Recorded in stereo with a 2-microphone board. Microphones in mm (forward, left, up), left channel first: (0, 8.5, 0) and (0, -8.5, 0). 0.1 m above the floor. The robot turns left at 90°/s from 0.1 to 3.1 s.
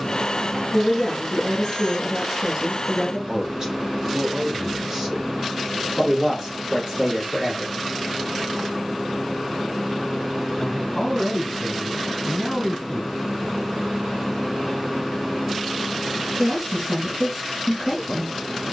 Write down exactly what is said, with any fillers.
Neil Young, the oldest being about twenty, eleven. Old. Your age. Probably last for it to stay there forever. Already, now repeat. The license number is complete one.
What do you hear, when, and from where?
0.7 s a woman speaking: 115° left, 1.2 m; by 3.2 s 100° right, 1.2 m
3.3 s a man speaking: 25° right (ahead or behind), 1.4 m
6.0 s a man speaking: 30° right (ahead or behind), 1.9 m
10.6 s a man speaking: 30° left (ahead or behind), 1.9 m
16.4 s a woman speaking: centre (ahead or behind), 1.3 m